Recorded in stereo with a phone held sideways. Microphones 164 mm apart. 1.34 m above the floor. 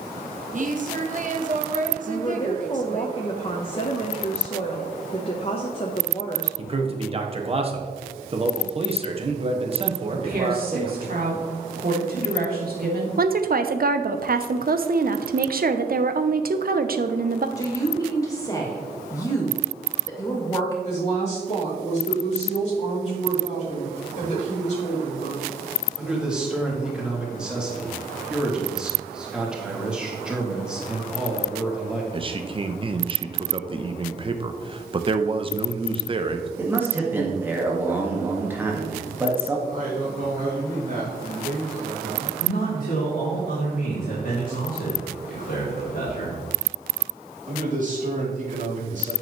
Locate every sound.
0.5 s a woman speaking: 50° right (ahead or behind), 1.3 m
2.1 s a woman speaking: 35° left (ahead or behind), 1.0 m
6.6 s a man speaking: 35° right (ahead or behind), 1.2 m
10.1 s a woman speaking: 65° right (ahead or behind), 3 m
13.2 s a woman speaking: 65° right (ahead or behind), 0.6 m
17.6 s a woman speaking: 20° left (ahead or behind), 2 m
20.9 s a woman speaking: 45° left (ahead or behind), 3.5 m
26.0 s a man speaking: 5° right (ahead or behind), 2.5 m
32.1 s a man speaking: 35° right (ahead or behind), 0.7 m
36.6 s a man speaking: 15° right (ahead or behind), 1.8 m
39.7 s a man speaking: 50° right (ahead or behind), 2.5 m
42.4 s a man speaking: 60° left (ahead or behind), 2.5 m
47.5 s a man speaking: 50° right (ahead or behind), 3 m